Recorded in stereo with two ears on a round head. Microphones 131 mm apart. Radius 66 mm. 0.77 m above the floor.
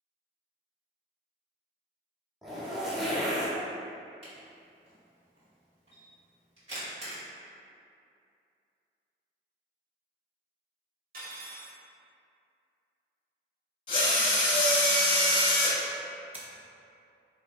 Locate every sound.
2.4 s a zipper: centre (ahead or behind), 1.0 m
4.2 s a camera shutter: 40° right (ahead or behind), 2.0 m
11.1 s cutlery clinking: 75° right (ahead or behind), 1.7 m
13.9 s a drill: 35° left (ahead or behind), 1.0 m
16.3 s scissors: 10° right (ahead or behind), 0.5 m